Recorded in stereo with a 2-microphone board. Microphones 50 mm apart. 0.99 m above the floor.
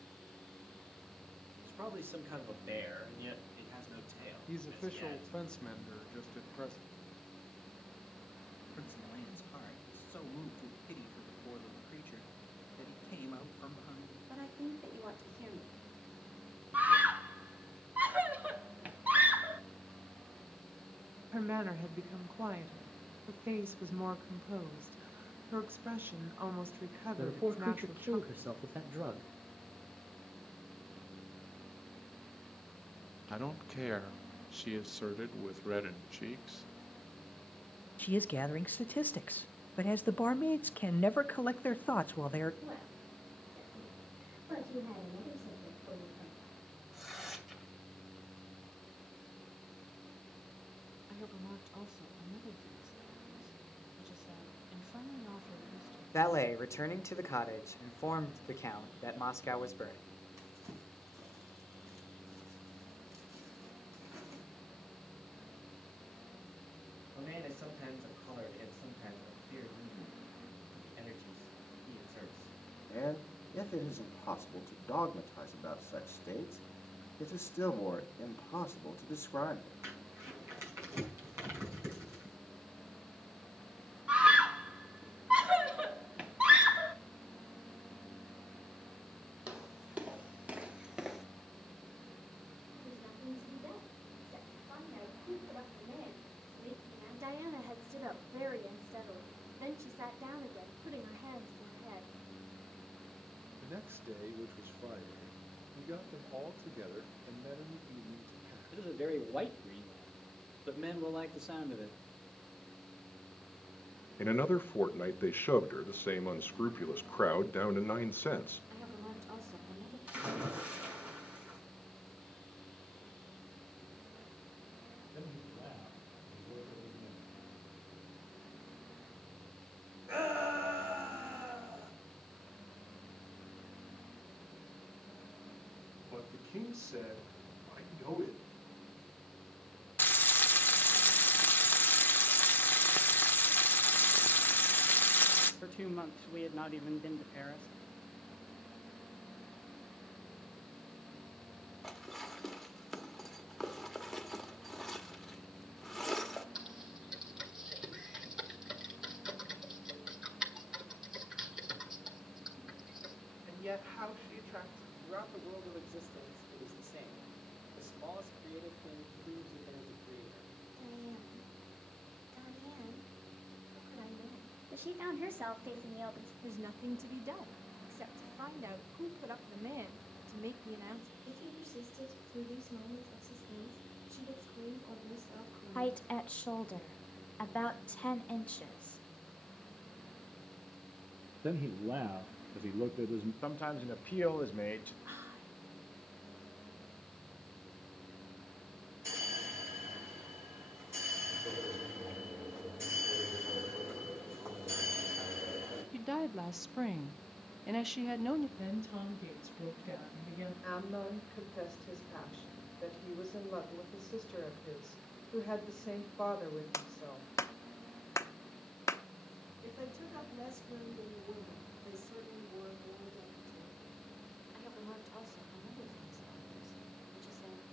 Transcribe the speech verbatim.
It's probably some kind of a bear, and yet it has no tail. He's official fence mender, just at present. Prince Milan's heart was so moved with pity for the poor little creature that he came out from behind. But I think that you ought to hear me. Her manner had become quieter. Her face was more composed. Her expression almost recovered its natural. The poor creature killed herself with that drug. I don't care, she asserted with reddened cheeks. She is gathering statistics, but as the barmaids can never collect their thoughts while they're... Well, but you had another subject for your friend. I have remarked also another thing, which is that in filing off your pistol... Valet, returning to the cottage, informed the Count that Moscow was burning. A man is sometimes a colored and sometimes a clear leader. Energies he exerts. And if it is impossible to dogmatize about such states, it is still more impossible to describe them. All together and met in the evening to pack. It is a very white Greenland, but men will like the sound of it. In another fortnight, they shoved her, the same unscrupulous crowd, down to nine cents. I have remarked also another. Then he laughed and worked at his But the king said, I know it. For two months, we had not even been to Paris. And yet, how she attracts throughout the world of existence, it is the same. The smallest creative thing proves that there is a creator. Diane. Diane. How could I know? But she found herself facing the open. There's nothing to be done, except to find out who put up the man to make the announcement. If you persisted through these moments of suspense, she would scream or burst out crying. Height at shoulder. About ten inches. Then he laughed as he looked at his... Sometimes an appeal is made to... died last spring, and as she had known it, then Tom Gates broke down and began. Amnon confessed his passion, that he was in love with a sister of his, who had the same father with himself. If I took up less room than the women, they certainly were more decorative. I have remarked also another thing, which is that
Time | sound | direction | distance
1.6 | a man speaking | 40° right (ahead or behind) | 1.4 m
4.5 | a man speaking | 15° left (ahead or behind) | 0.9 m
8.8 | a man speaking | 40° left (ahead or behind) | 1.6 m
14.3 | a woman speaking | 45° right (ahead or behind) | 2 m
16.7 | a scream | 30° right (ahead or behind) | 1.0 m
21.3 | a woman speaking | 45° right (ahead or behind) | 0.9 m
27.2 | a man speaking | 35° right (ahead or behind) | 0.7 m
33.3 | a man speaking | 5° right (ahead or behind) | 0.7 m
38.0 | a man speaking | 35° left (ahead or behind) | 0.6 m
42.6 | a woman speaking | 70° right (ahead or behind) | 6 m
46.9 | tearing paper | 5° right (ahead or behind) | 2.5 m
51.1 | a woman speaking | 15° right (ahead or behind) | 1.5 m
56.1 | a man speaking | 70° left (ahead or behind) | 1.0 m
60.4 | a drawer | 70° right (ahead or behind) | 4.5 m
67.2 | a man speaking | 55° right (ahead or behind) | 5 m
72.9 | a man speaking | 50° left (ahead or behind) | 1.3 m
79.8 | crumpling | 65° right (ahead or behind) | 6.5 m
84.1 | a scream | 25° right (ahead or behind) | 1.4 m
89.5 | footsteps | 30° right (ahead or behind) | 2.5 m
92.8 | a woman speaking | 50° right (ahead or behind) | 4 m
97.2 | a woman speaking | 75° right (ahead or behind) | 1.9 m
103.6 | a man speaking | 50° right (ahead or behind) | 1.0 m
108.7 | a man speaking | 10° right (ahead or behind) | 1.8 m
114.2 | a man speaking | 45° left (ahead or behind) | 0.8 m
118.7 | a woman speaking | 80° right | 3.5 m
120.1 | a splash | 35° right (ahead or behind) | 6 m
125.1 | a man speaking | 60° right (ahead or behind) | 6.5 m
130.1 | a shout | 55° right (ahead or behind) | 5.5 m
136.1 | a man speaking | 75° right (ahead or behind) | 5 m
140.0 | frying | 40° left (ahead or behind) | 0.7 m
145.6 | a man speaking | 25° left (ahead or behind) | 0.8 m
151.8 | dishes clattering | centre (ahead or behind) | 1.1 m
156.6 | typing on a keyboard | 10° right (ahead or behind) | 1.8 m
163.4 | a woman speaking | 30° right (ahead or behind) | 2.5 m
165.0 | a man speaking | 45° right (ahead or behind) | 2.5 m
170.8 | a woman speaking | 75° right (ahead or behind) | 3.5 m
174.7 | a woman speaking | 45° right (ahead or behind) | 2 m
176.4 | a woman speaking | 60° right (ahead or behind) | 1.1 m
181.3 | a woman speaking | 70° right (ahead or behind) | 3.5 m
185.8 | a woman speaking | 25° left (ahead or behind) | 1.2 m
191.4 | a man speaking | 40° right (ahead or behind) | 0.7 m
193.4 | a man speaking | 35° left (ahead or behind) | 0.8 m
195.1 | whispering | 55° right (ahead or behind) | 1.3 m
199.0 | a bell | 65° right (ahead or behind) | 7.5 m
205.9 | a woman speaking | 5° right (ahead or behind) | 0.7 m
208.6 | a woman speaking | 65° right (ahead or behind) | 5 m
210.6 | a woman speaking | 5° left (ahead or behind) | 2 m
216.7 | a clap | 85° left | 1.0 m
219.6 | a woman speaking | 70° right (ahead or behind) | 3.5 m
224.5 | a woman speaking | centre (ahead or behind) | 2 m